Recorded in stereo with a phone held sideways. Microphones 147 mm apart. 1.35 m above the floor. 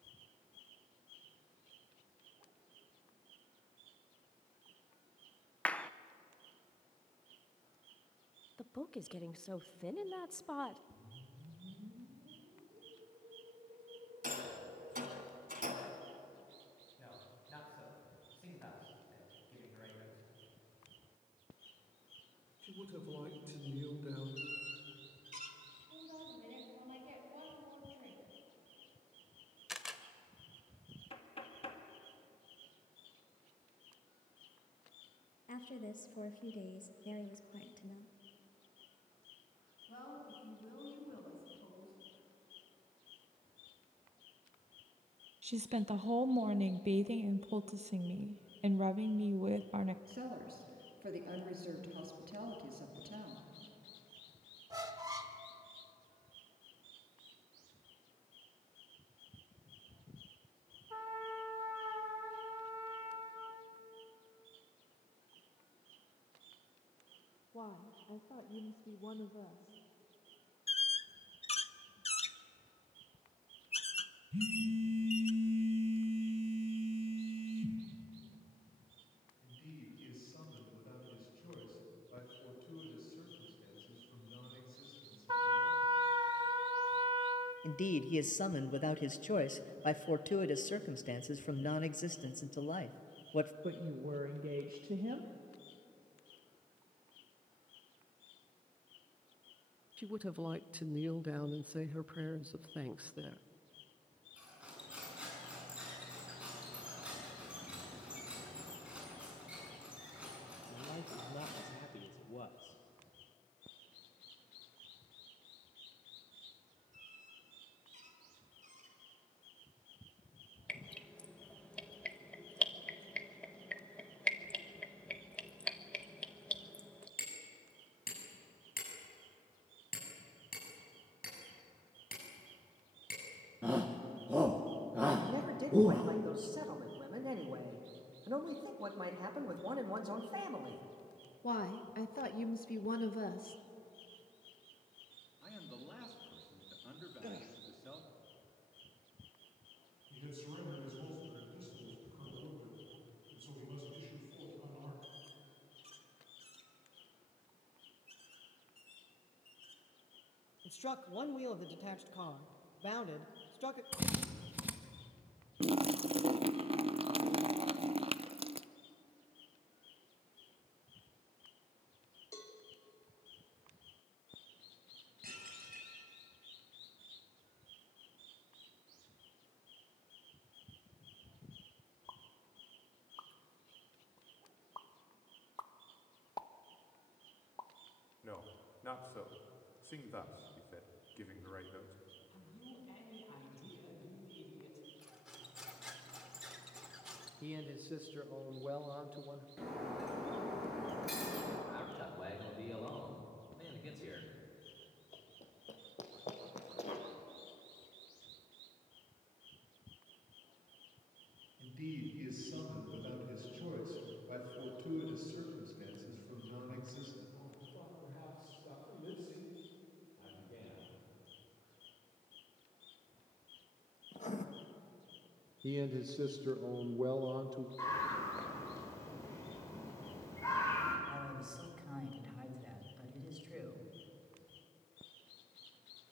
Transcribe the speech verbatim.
The book is getting so thin in that spot. No, not so. Sing that, giving her a note. She would have liked to kneel down. Hold on a minute, I might get one more drink. After this, for a few days, Mary was quiet to Mel. Well, if you will, you will, I suppose. She spent the whole morning bathing and poulticing me and rubbing me with arnica cellars for the unreserved hospitalities of the town. Why, I thought you must be one of us. Indeed, he is summoned without his choice by fortuitous circumstances from non-existence. Indeed, he is summoned without his choice by fortuitous circumstances from non-existence into life. What? But you were engaged to him? She would have liked to kneel down and say her prayers of thanks there. Life is not as happy as it was. Never did quite like those settlement women anyway. And only think what might happen with one in one's own family. Why, I thought you must be one of us. I am the last person to undervalue the self. He had surrendered his holster and pistols to Colonel Woodward, and so he must issue forth unarmed. It struck one wheel of the detached car, bounded, struck it. No, not so. Sing thus, he said, giving the right note. Have you any idea, you idiot? He and his sister own well on to one. Our chuck wagon will be alone. The man that gets here. Indeed, he is summoned without his choice by fortuitous circumstances from non-existence. He and his sister own well on to... Oh, I was so kind and hide that, but it is true.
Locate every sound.
5.7 s a clap: 10° left (ahead or behind), 0.7 m
8.6 s a woman speaking: 5° left (ahead or behind), 0.6 m
10.9 s a whoosh: 75° right (ahead or behind), 2 m
14.2 s a rattle: 70° right (ahead or behind), 3 m
17.0 s a man speaking: 10° left (ahead or behind), 9 m
22.6 s a woman speaking: 15° right (ahead or behind), 4 m
24.4 s a squeak: 65° right (ahead or behind), 2.5 m
25.9 s a woman speaking: 50° right (ahead or behind), 8 m
29.7 s a camera shutter: centre (ahead or behind), 1.6 m
31.1 s knocking: 40° left (ahead or behind), 2 m
35.5 s a woman speaking: 65° left (ahead or behind), 1.7 m
39.9 s a woman speaking: 75° left (ahead or behind), 8 m
45.4 s a woman speaking: 45° right (ahead or behind), 0.7 m
50.1 s a woman speaking: 80° right, 2.5 m
54.7 s a squeak: 25° right (ahead or behind), 1.2 m
60.9 s a trumpet: 20° right (ahead or behind), 5 m
67.5 s a woman speaking: 40° left (ahead or behind), 1.3 m
70.7 s a squeak: 45° left (ahead or behind), 0.5 m
74.3 s a phone buzzing: 45° right (ahead or behind), 3 m
79.4 s a man speaking: 85° left, 8.5 m
85.3 s a trumpet: 30° right (ahead or behind), 1.4 m
87.6 s a man speaking: 60° left (ahead or behind), 1.0 m
93.6 s a woman speaking: 75° right (ahead or behind), 1.1 m
100.0 s a woman speaking: 10° right (ahead or behind), 0.6 m
104.4 s cutlery clinking: 10° right (ahead or behind), 7.5 m
110.7 s a man speaking: 55° left (ahead or behind), 1.0 m
116.9 s a squeak: 55° right (ahead or behind), 4 m
120.7 s dripping: 10° left (ahead or behind), 1.2 m
127.2 s hammering: 85° left, 7 m
133.6 s a shout: 10° right (ahead or behind), 1.5 m
135.2 s a man speaking: 30° right (ahead or behind), 2.5 m
141.4 s a woman speaking: 80° left, 1.4 m
145.4 s a man speaking: centre (ahead or behind), 2 m
147.2 s a gasp: 70° right (ahead or behind), 1.0 m
150.1 s a man speaking: 40° right (ahead or behind), 9 m
155.0 s a squeak: 45° right (ahead or behind), 2.5 m
160.7 s a man speaking: 45° left (ahead or behind), 1.0 m
163.9 s a drill: 15° right (ahead or behind), 1.2 m
165.6 s a splash: 40° right (ahead or behind), 0.6 m
172.3 s a cowbell: 20° left (ahead or behind), 3 m
175.2 s dishes clattering: 85° right, 6.5 m
182.1 s a pop: 30° left (ahead or behind), 0.8 m
188.2 s a man speaking: 15° left (ahead or behind), 2.5 m
192.3 s a man speaking: 45° left (ahead or behind), 8 m
195.0 s cutlery clinking: 5° right (ahead or behind), 3 m
197.4 s a man speaking: 10° right (ahead or behind), 1.3 m
199.6 s breaking glass: centre (ahead or behind), 9 m
201.7 s a man speaking: 20° left (ahead or behind), 4 m
205.1 s running footsteps: 55° left (ahead or behind), 2 m; by 207.1 s 50° left (ahead or behind), 4 m
211.6 s a man speaking: 65° right (ahead or behind), 9 m
217.3 s a man speaking: 75° left (ahead or behind), 5.5 m
224.1 s writing: 55° left (ahead or behind), 1.6 m
225.6 s a man speaking: 25° right (ahead or behind), 1.1 m
227.8 s a scream: 20° left (ahead or behind), 7 m
231.1 s a man speaking: 5° right (ahead or behind), 4 m